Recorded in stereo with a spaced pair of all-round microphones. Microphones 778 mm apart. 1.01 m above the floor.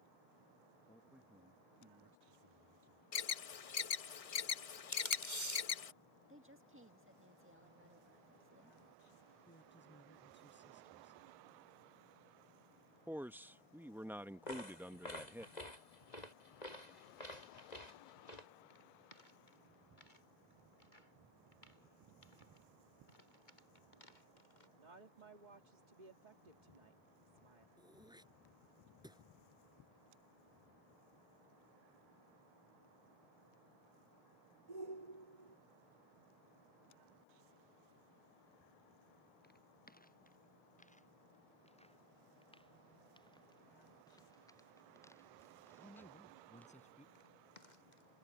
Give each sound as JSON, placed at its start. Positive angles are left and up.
{"t": 0.9, "sound": "a man speaking", "side_deg": 10}
{"t": 3.1, "sound": "an alarm", "side_deg": 50}
{"t": 4.9, "sound": "tape being pulled", "side_deg": 75}
{"t": 6.3, "sound": "a woman speaking", "side_deg": -15}
{"t": 9.5, "sound": "a woman speaking", "side_deg": 15}
{"t": 13.1, "sound": "a man speaking", "side_deg": -5}
{"t": 14.5, "sound": "footsteps", "side_deg": 60}
{"t": 18.7, "sound": "footsteps", "side_deg": 75}
{"t": 24.8, "sound": "a woman speaking", "side_deg": -70}
{"t": 27.8, "sound": "throat clearing", "side_deg": -5}
{"t": 34.7, "sound": "a shout", "side_deg": -55}
{"t": 39.4, "sound": "footsteps", "side_deg": 10}
{"t": 45.8, "sound": "a man speaking", "side_deg": 10}
{"t": 47.1, "sound": "footsteps", "side_deg": 75}